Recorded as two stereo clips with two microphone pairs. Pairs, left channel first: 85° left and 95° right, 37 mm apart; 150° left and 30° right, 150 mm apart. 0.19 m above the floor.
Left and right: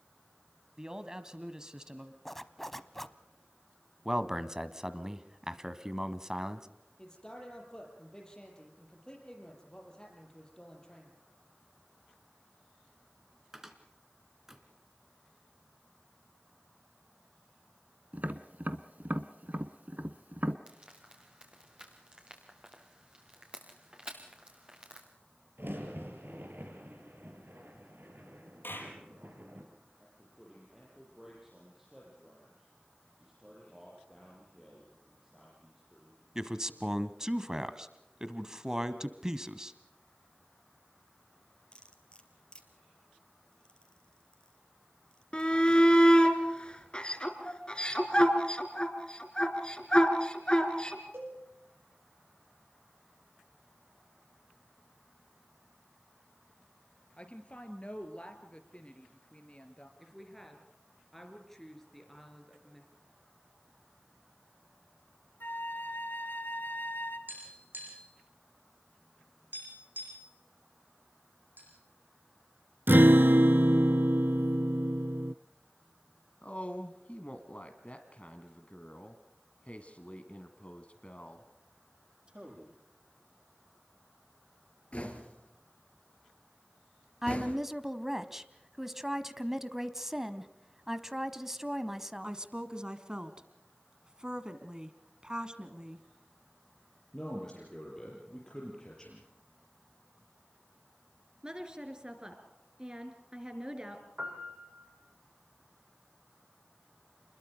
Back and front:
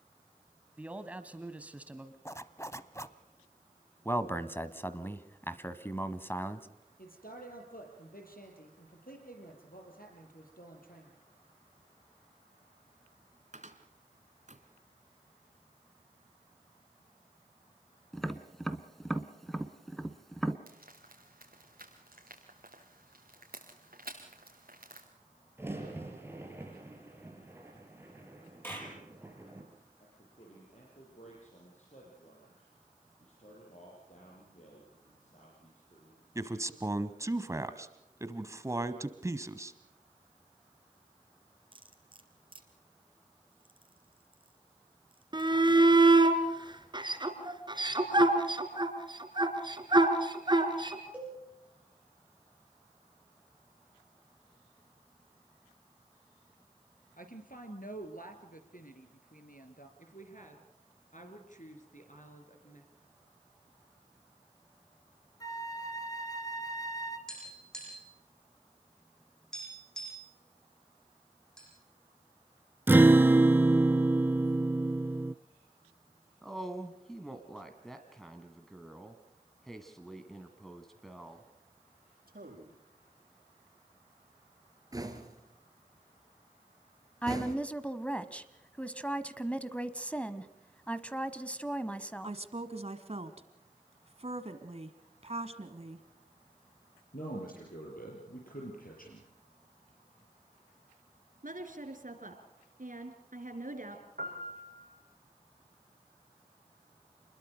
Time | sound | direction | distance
0.8 | a man speaking | 95° right | 1.1 m
2.2 | a zipper | 160° left | 0.7 m
4.0 | a man speaking | 155° right | 1.1 m
7.0 | a man speaking | 155° left | 6 m
13.5 | a cupboard door | 20° right | 2 m
18.1 | tapping | 125° right | 1.2 m
20.7 | frying | 30° right | 4 m
25.6 | a crack | 105° right | 4.5 m
28.6 | a clap | 75° left | 4.5 m
30.0 | a man speaking | 175° right | 6 m
36.4 | a man speaking | 55° right | 1.1 m
41.7 | cutlery clinking | 25° left | 2.5 m
45.3 | a shout | 25° left | 3 m
51.1 | a cowbell | 110° right | 9.5 m
57.2 | a woman speaking | 140° left | 3 m
60.0 | a woman speaking | 170° left | 4 m
65.4 | a flute | 85° left | 1.5 m
67.3 | tapping | 125° right | 8.5 m
72.9 | a guitar | 110° right | 0.5 m
76.4 | a woman speaking | 65° left | 1.6 m
82.3 | a man speaking | 35° right | 7 m
84.9 | knocking | 35° left | 2.5 m
87.2 | a woman speaking | 150° right | 1.0 m
92.2 | a woman speaking | 40° right | 1.4 m
97.1 | a man speaking | 155° left | 5.5 m
101.4 | a woman speaking | 30° right | 3.5 m
104.2 | a piano | 35° right | 5.5 m